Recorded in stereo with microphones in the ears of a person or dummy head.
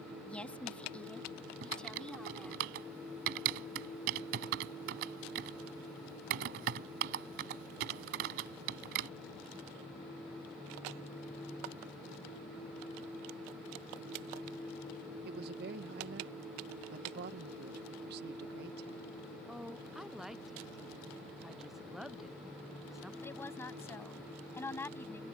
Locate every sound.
0.3 s a woman speaking: 5° left (ahead or behind)
1.6 s typing on a keyboard: 60° right (ahead or behind)
15.2 s a man speaking: 65° right (ahead or behind)
19.5 s a woman speaking: centre (ahead or behind)
23.2 s a woman speaking: 15° left (ahead or behind)